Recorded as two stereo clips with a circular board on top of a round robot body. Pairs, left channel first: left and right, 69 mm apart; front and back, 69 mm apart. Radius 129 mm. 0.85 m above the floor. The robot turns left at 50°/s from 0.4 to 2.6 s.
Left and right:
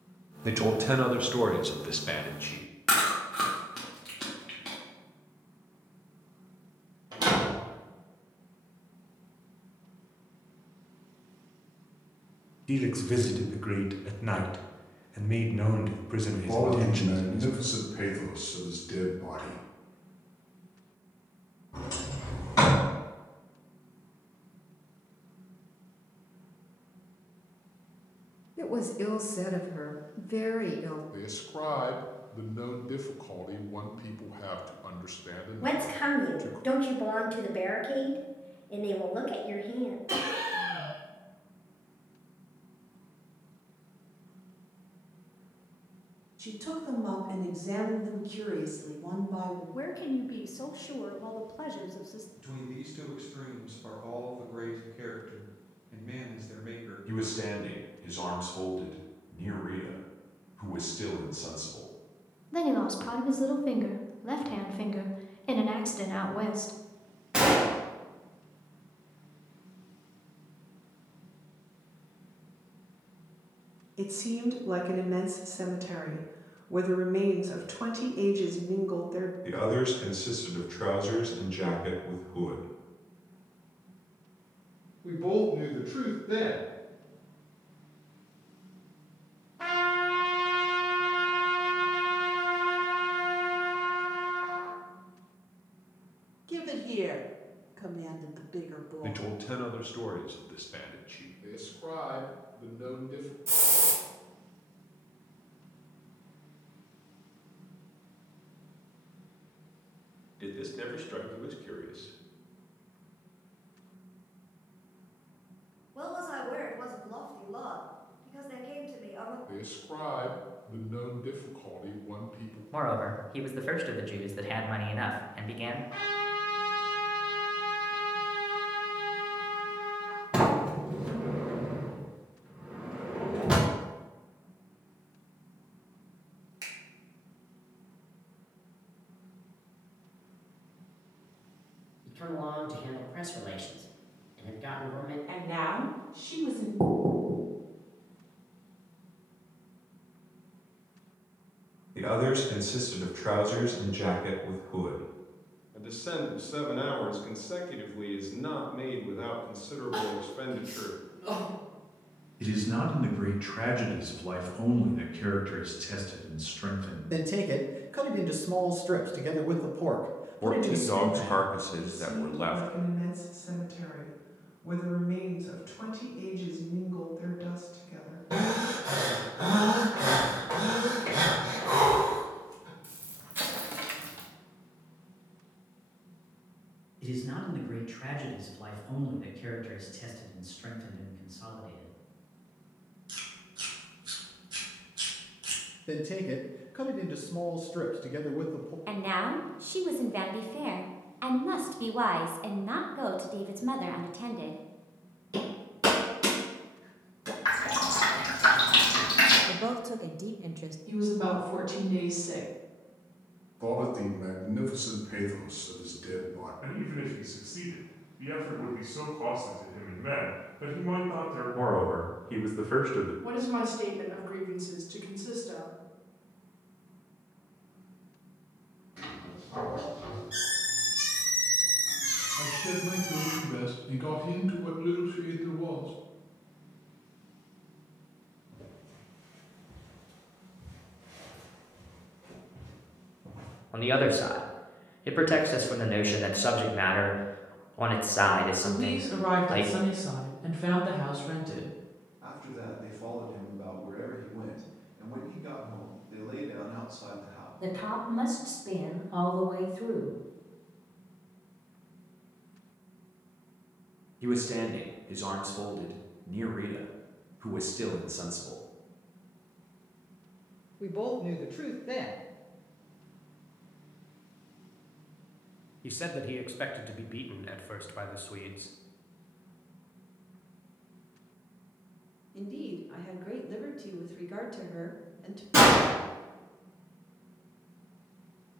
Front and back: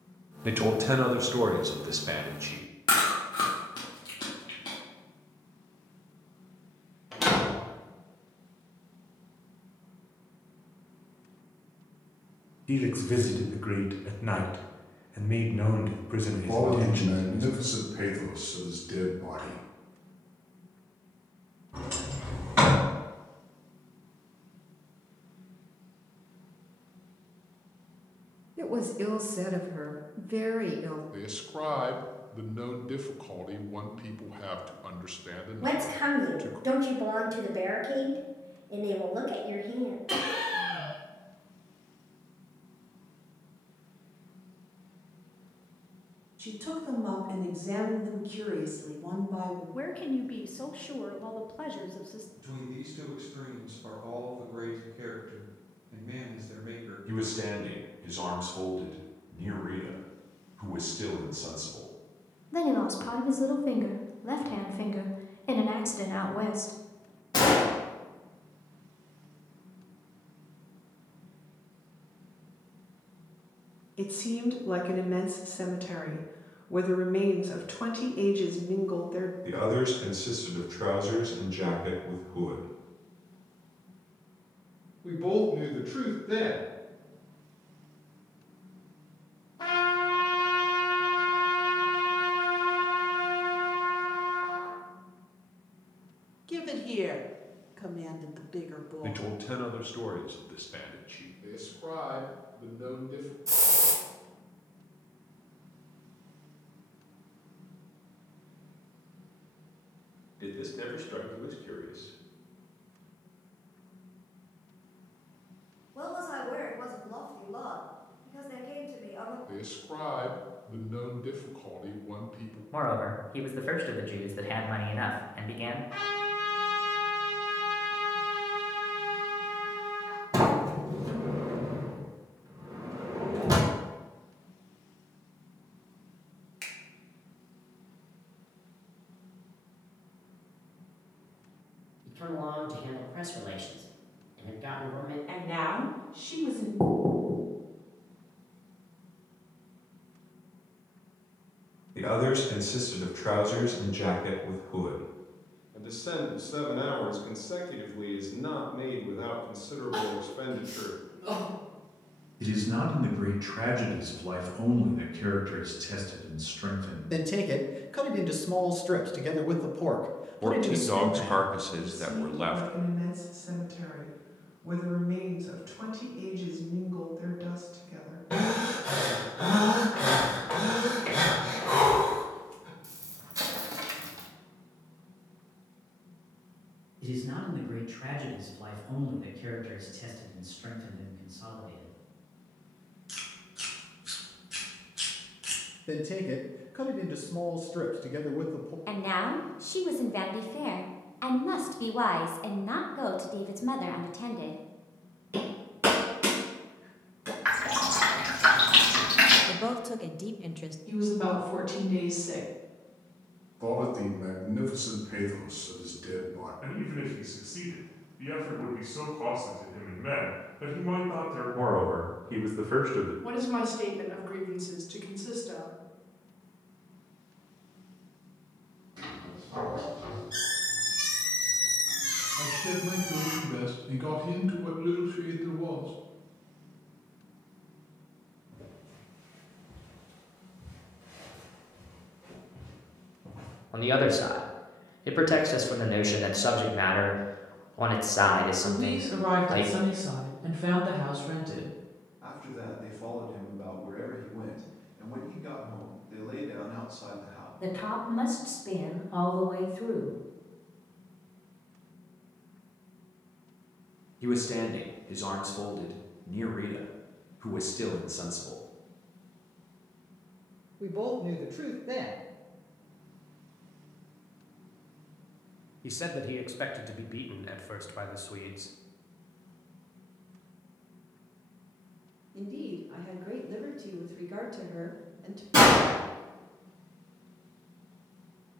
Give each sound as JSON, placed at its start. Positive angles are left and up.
{"t": 0.5, "sound": "a man speaking", "azimuth_deg": -120, "distance_m": 0.6}
{"t": 2.9, "sound": "chewing", "azimuth_deg": 5, "distance_m": 0.5}
{"t": 7.1, "sound": "a door slam", "azimuth_deg": -90, "distance_m": 1.2}
{"t": 12.7, "sound": "a man speaking", "azimuth_deg": 10, "distance_m": 0.9}
{"t": 16.5, "sound": "a man speaking", "azimuth_deg": 170, "distance_m": 1.2}
{"t": 21.7, "sound": "a sliding door", "azimuth_deg": 125, "distance_m": 1.0}
{"t": 28.6, "sound": "a woman speaking", "azimuth_deg": 130, "distance_m": 0.5}
{"t": 31.1, "sound": "a man speaking", "azimuth_deg": 105, "distance_m": 0.6}
{"t": 35.6, "sound": "a woman speaking", "azimuth_deg": 160, "distance_m": 1.0}
{"t": 40.1, "sound": "laughter", "azimuth_deg": -100, "distance_m": 0.9}
{"t": 46.4, "sound": "a woman speaking", "azimuth_deg": -130, "distance_m": 1.4}
{"t": 49.7, "sound": "a woman speaking", "azimuth_deg": 70, "distance_m": 0.5}
{"t": 52.4, "sound": "a man speaking", "azimuth_deg": -165, "distance_m": 0.8}
{"t": 57.1, "sound": "a man speaking", "azimuth_deg": 135, "distance_m": 1.6}
{"t": 62.5, "sound": "a woman speaking", "azimuth_deg": 25, "distance_m": 0.8}
{"t": 67.3, "sound": "a gunshot", "azimuth_deg": -10, "distance_m": 0.7}
{"t": 74.0, "sound": "a woman speaking", "azimuth_deg": -60, "distance_m": 1.0}
{"t": 79.4, "sound": "a man speaking", "azimuth_deg": 170, "distance_m": 1.4}
{"t": 85.0, "sound": "a woman speaking", "azimuth_deg": -90, "distance_m": 1.2}
{"t": 89.6, "sound": "a trumpet", "azimuth_deg": 0, "distance_m": 0.7}
{"t": 96.5, "sound": "a woman speaking", "azimuth_deg": -80, "distance_m": 0.9}
{"t": 99.0, "sound": "a man speaking", "azimuth_deg": 45, "distance_m": 0.6}
{"t": 101.4, "sound": "a man speaking", "azimuth_deg": -150, "distance_m": 1.5}
{"t": 103.5, "sound": "a hiss", "azimuth_deg": -140, "distance_m": 0.8}
{"t": 110.4, "sound": "a man speaking", "azimuth_deg": 10, "distance_m": 1.3}
{"t": 116.0, "sound": "a woman speaking", "azimuth_deg": -15, "distance_m": 1.1}
{"t": 119.5, "sound": "a man speaking", "azimuth_deg": 65, "distance_m": 1.1}
{"t": 122.7, "sound": "a man speaking", "azimuth_deg": -5, "distance_m": 0.9}
{"t": 125.9, "sound": "a trumpet", "azimuth_deg": 90, "distance_m": 0.9}
{"t": 130.3, "sound": "a sliding door", "azimuth_deg": -165, "distance_m": 1.0}
{"t": 136.6, "sound": "a finger snap", "azimuth_deg": -85, "distance_m": 1.3}
{"t": 142.1, "sound": "a man speaking", "azimuth_deg": 180, "distance_m": 1.7}
{"t": 145.3, "sound": "a woman speaking", "azimuth_deg": -80, "distance_m": 2.0}
{"t": 146.8, "sound": "knocking", "azimuth_deg": -110, "distance_m": 0.6}
{"t": 151.9, "sound": "a man speaking", "azimuth_deg": -40, "distance_m": 1.4}
{"t": 155.7, "sound": "a man speaking", "azimuth_deg": 15, "distance_m": 0.9}
{"t": 159.9, "sound": "crying", "azimuth_deg": -160, "distance_m": 1.6}
{"t": 162.4, "sound": "a man speaking", "azimuth_deg": -165, "distance_m": 1.1}
{"t": 167.1, "sound": "a man speaking", "azimuth_deg": -80, "distance_m": 0.8}
{"t": 170.4, "sound": "a man speaking", "azimuth_deg": 100, "distance_m": 0.6}
{"t": 171.8, "sound": "a woman speaking", "azimuth_deg": 140, "distance_m": 1.5}
{"t": 178.3, "sound": "breathing", "azimuth_deg": -75, "distance_m": 1.6}
{"t": 182.8, "sound": "an explosion", "azimuth_deg": -150, "distance_m": 0.7}
{"t": 187.0, "sound": "a man speaking", "azimuth_deg": 175, "distance_m": 1.3}
{"t": 193.1, "sound": "chewing", "azimuth_deg": -95, "distance_m": 0.6}
{"t": 195.9, "sound": "a man speaking", "azimuth_deg": 35, "distance_m": 0.6}
{"t": 198.9, "sound": "a woman speaking", "azimuth_deg": -40, "distance_m": 0.7}
{"t": 205.3, "sound": "hammering", "azimuth_deg": -125, "distance_m": 1.0}
{"t": 207.4, "sound": "dripping", "azimuth_deg": 105, "distance_m": 0.7}
{"t": 209.5, "sound": "a woman speaking", "azimuth_deg": -90, "distance_m": 0.5}
{"t": 210.9, "sound": "a woman speaking", "azimuth_deg": -80, "distance_m": 1.7}
{"t": 213.6, "sound": "a man speaking", "azimuth_deg": -140, "distance_m": 1.9}
{"t": 216.6, "sound": "a man speaking", "azimuth_deg": -80, "distance_m": 1.0}
{"t": 221.5, "sound": "a man speaking", "azimuth_deg": 170, "distance_m": 1.1}
{"t": 223.2, "sound": "a woman speaking", "azimuth_deg": -85, "distance_m": 1.8}
{"t": 229.0, "sound": "a squeak", "azimuth_deg": -160, "distance_m": 1.5}
{"t": 232.4, "sound": "a man speaking", "azimuth_deg": 135, "distance_m": 1.2}
{"t": 238.5, "sound": "footsteps", "azimuth_deg": -155, "distance_m": 1.6}
{"t": 243.7, "sound": "a man speaking", "azimuth_deg": 30, "distance_m": 0.7}
{"t": 248.6, "sound": "a woman speaking", "azimuth_deg": -175, "distance_m": 0.7}
{"t": 252.2, "sound": "a man speaking", "azimuth_deg": -100, "distance_m": 1.8}
{"t": 257.6, "sound": "a woman speaking", "azimuth_deg": -65, "distance_m": 1.5}
{"t": 264.2, "sound": "a man speaking", "azimuth_deg": -40, "distance_m": 0.7}
{"t": 270.8, "sound": "a woman speaking", "azimuth_deg": 165, "distance_m": 0.5}
{"t": 275.8, "sound": "a man speaking", "azimuth_deg": 35, "distance_m": 0.6}
{"t": 282.3, "sound": "a woman speaking", "azimuth_deg": 175, "distance_m": 1.3}
{"t": 285.5, "sound": "a gunshot", "azimuth_deg": -145, "distance_m": 1.9}